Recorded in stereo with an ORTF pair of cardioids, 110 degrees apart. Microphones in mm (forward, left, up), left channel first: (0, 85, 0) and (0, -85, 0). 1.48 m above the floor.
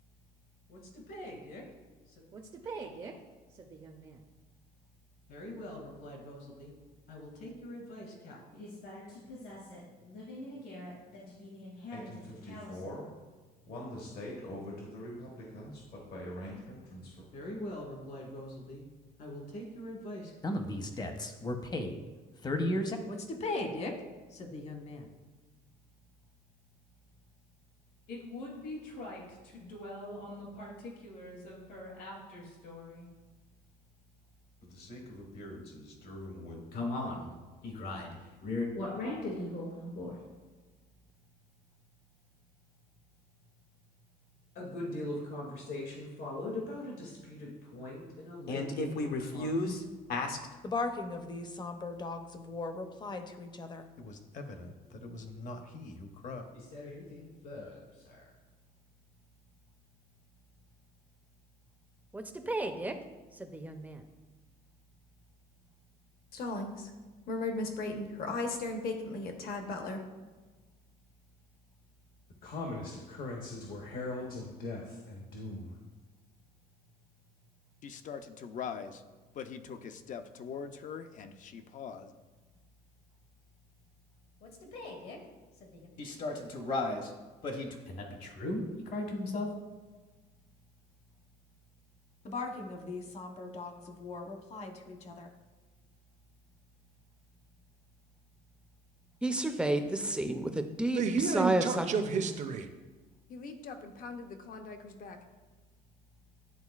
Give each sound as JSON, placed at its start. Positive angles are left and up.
{"t": 0.7, "sound": "a woman speaking", "azimuth_deg": 65, "distance_m": 2.0}
{"t": 2.3, "sound": "a woman speaking", "azimuth_deg": -30, "distance_m": 0.6}
{"t": 5.3, "sound": "a woman speaking", "azimuth_deg": 70, "distance_m": 2.0}
{"t": 8.5, "sound": "a woman speaking", "azimuth_deg": 65, "distance_m": 2.5}
{"t": 11.9, "sound": "a man speaking", "azimuth_deg": 70, "distance_m": 1.3}
{"t": 17.3, "sound": "a woman speaking", "azimuth_deg": 60, "distance_m": 1.5}
{"t": 20.4, "sound": "a man speaking", "azimuth_deg": 25, "distance_m": 0.8}
{"t": 23.1, "sound": "a woman speaking", "azimuth_deg": 40, "distance_m": 1.0}
{"t": 28.1, "sound": "a woman speaking", "azimuth_deg": 70, "distance_m": 3.0}
{"t": 34.6, "sound": "a man speaking", "azimuth_deg": 70, "distance_m": 1.6}
{"t": 36.7, "sound": "a man speaking", "azimuth_deg": 70, "distance_m": 2.0}
{"t": 38.8, "sound": "a woman speaking", "azimuth_deg": 65, "distance_m": 2.0}
{"t": 44.5, "sound": "a woman speaking", "azimuth_deg": 70, "distance_m": 2.0}
{"t": 48.5, "sound": "a man speaking", "azimuth_deg": 70, "distance_m": 1.0}
{"t": 50.6, "sound": "a woman speaking", "azimuth_deg": 25, "distance_m": 0.6}
{"t": 54.0, "sound": "a man speaking", "azimuth_deg": 50, "distance_m": 0.9}
{"t": 56.5, "sound": "a man speaking", "azimuth_deg": 55, "distance_m": 1.4}
{"t": 62.1, "sound": "a woman speaking", "azimuth_deg": -10, "distance_m": 0.5}
{"t": 66.3, "sound": "a woman speaking", "azimuth_deg": 60, "distance_m": 1.0}
{"t": 72.3, "sound": "a man speaking", "azimuth_deg": 60, "distance_m": 1.0}
{"t": 77.8, "sound": "a man speaking", "azimuth_deg": 50, "distance_m": 0.5}
{"t": 84.4, "sound": "a woman speaking", "azimuth_deg": 70, "distance_m": 1.5}
{"t": 86.0, "sound": "a man speaking", "azimuth_deg": 50, "distance_m": 1.0}
{"t": 87.9, "sound": "a man speaking", "azimuth_deg": 65, "distance_m": 1.5}
{"t": 92.2, "sound": "a woman speaking", "azimuth_deg": 40, "distance_m": 1.0}
{"t": 99.2, "sound": "a woman speaking", "azimuth_deg": -5, "distance_m": 0.5}
{"t": 100.9, "sound": "a man speaking", "azimuth_deg": -45, "distance_m": 0.6}
{"t": 103.3, "sound": "a woman speaking", "azimuth_deg": 55, "distance_m": 0.7}